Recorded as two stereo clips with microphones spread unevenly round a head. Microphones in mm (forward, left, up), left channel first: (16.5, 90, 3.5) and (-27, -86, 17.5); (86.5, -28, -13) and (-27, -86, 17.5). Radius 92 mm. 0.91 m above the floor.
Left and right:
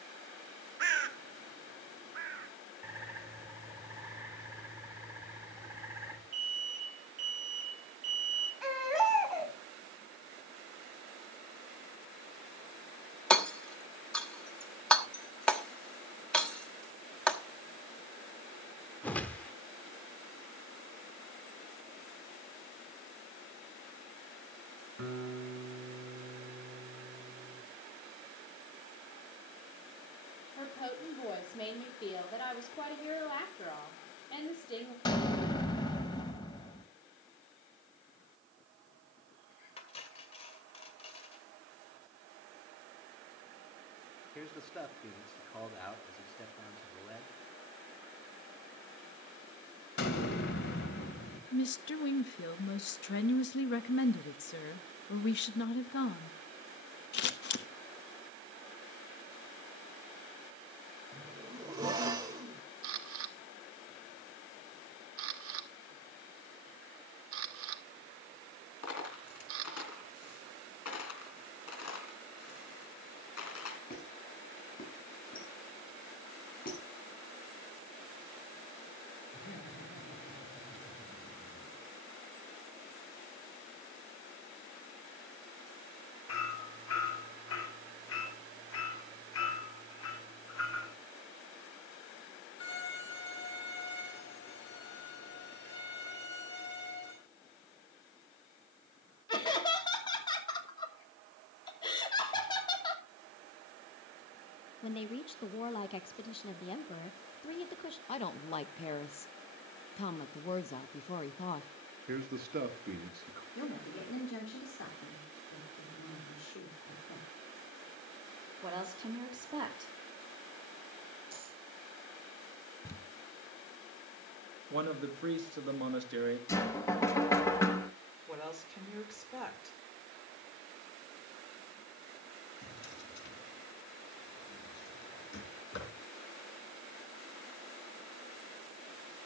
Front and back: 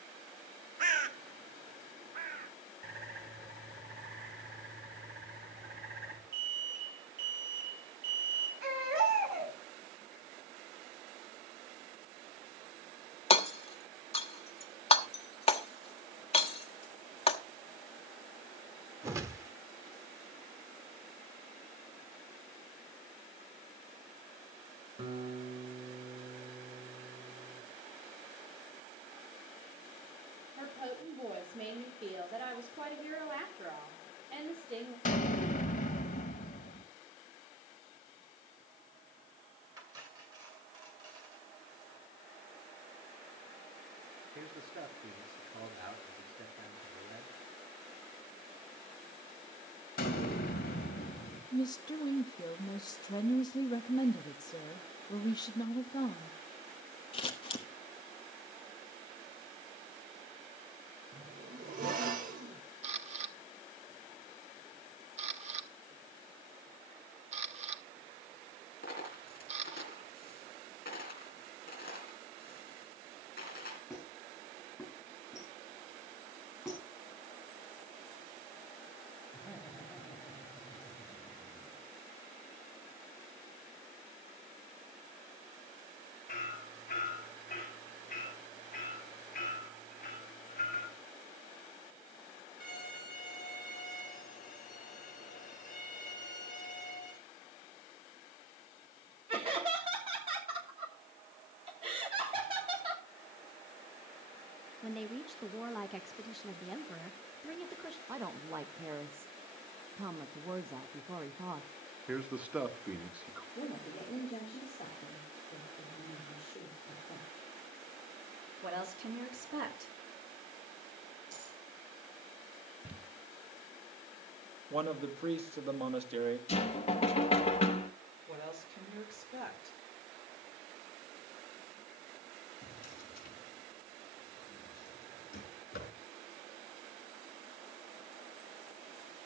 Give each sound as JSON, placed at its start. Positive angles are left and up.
{"t": 0.8, "sound": "a bird", "azimuth_deg": -135, "distance_m": 1.1}
{"t": 2.8, "sound": "a bird", "azimuth_deg": 180, "distance_m": 2.5}
{"t": 6.3, "sound": "an alarm", "azimuth_deg": -155, "distance_m": 4.5}
{"t": 8.6, "sound": "a baby crying", "azimuth_deg": 170, "distance_m": 5.5}
{"t": 13.3, "sound": "hammering", "azimuth_deg": -10, "distance_m": 1.2}
{"t": 19.0, "sound": "a whoosh", "azimuth_deg": 160, "distance_m": 0.6}
{"t": 25.0, "sound": "a guitar", "azimuth_deg": -110, "distance_m": 3.0}
{"t": 30.6, "sound": "a woman speaking", "azimuth_deg": 140, "distance_m": 2.5}
{"t": 35.0, "sound": "an explosion", "azimuth_deg": 10, "distance_m": 1.2}
{"t": 39.8, "sound": "cutlery clinking", "azimuth_deg": 135, "distance_m": 2.0}
{"t": 44.4, "sound": "a man speaking", "azimuth_deg": 160, "distance_m": 1.7}
{"t": 50.0, "sound": "an explosion", "azimuth_deg": 40, "distance_m": 1.9}
{"t": 51.5, "sound": "a woman speaking", "azimuth_deg": 80, "distance_m": 0.9}
{"t": 57.1, "sound": "scissors", "azimuth_deg": 65, "distance_m": 1.0}
{"t": 61.1, "sound": "a zipper", "azimuth_deg": -175, "distance_m": 1.6}
{"t": 62.8, "sound": "a camera shutter", "azimuth_deg": -120, "distance_m": 1.1}
{"t": 68.8, "sound": "a dropped coin", "azimuth_deg": 70, "distance_m": 3.0}
{"t": 73.9, "sound": "a squeak", "azimuth_deg": 120, "distance_m": 5.0}
{"t": 79.3, "sound": "laughter", "azimuth_deg": 115, "distance_m": 3.0}
{"t": 86.3, "sound": "hammering", "azimuth_deg": 65, "distance_m": 6.0}
{"t": 92.6, "sound": "a violin", "azimuth_deg": 45, "distance_m": 6.0}
{"t": 99.3, "sound": "laughter", "azimuth_deg": 140, "distance_m": 2.5}
{"t": 104.8, "sound": "a woman speaking", "azimuth_deg": 95, "distance_m": 0.9}
{"t": 108.1, "sound": "a woman speaking", "azimuth_deg": 125, "distance_m": 0.5}
{"t": 112.1, "sound": "a man speaking", "azimuth_deg": -65, "distance_m": 1.3}
{"t": 113.5, "sound": "a woman speaking", "azimuth_deg": 80, "distance_m": 3.0}
{"t": 118.6, "sound": "a woman speaking", "azimuth_deg": -170, "distance_m": 2.5}
{"t": 121.3, "sound": "a dropped coin", "azimuth_deg": -165, "distance_m": 4.0}
{"t": 122.8, "sound": "crumpling", "azimuth_deg": 110, "distance_m": 0.7}
{"t": 124.7, "sound": "a man speaking", "azimuth_deg": -115, "distance_m": 1.8}
{"t": 126.5, "sound": "knocking", "azimuth_deg": 5, "distance_m": 1.2}
{"t": 128.3, "sound": "a woman speaking", "azimuth_deg": 165, "distance_m": 3.0}
{"t": 132.6, "sound": "a drawer", "azimuth_deg": 45, "distance_m": 3.5}